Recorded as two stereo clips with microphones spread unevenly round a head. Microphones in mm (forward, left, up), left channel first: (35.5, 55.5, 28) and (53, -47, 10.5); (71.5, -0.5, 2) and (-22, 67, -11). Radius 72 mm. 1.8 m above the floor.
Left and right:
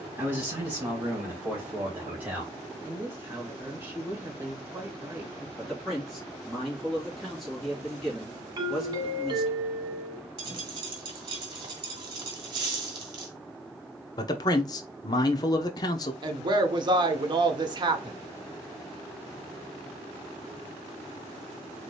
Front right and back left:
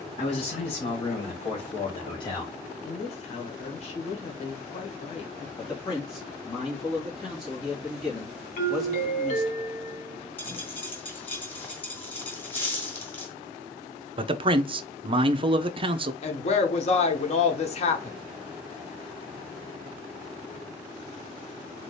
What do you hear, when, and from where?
0.2 s a man speaking: 10° right, 3 m; by 2.5 s straight ahead, 1.1 m
2.8 s a woman speaking: 10° right, 2 m
5.6 s a man speaking: 15° left, 2.5 m
8.6 s a doorbell: 30° right, 1.6 m
10.4 s a dropped coin: 75° right, 1.8 m
14.2 s a man speaking: 115° left, 0.6 m
16.2 s a woman speaking: 35° right, 1.1 m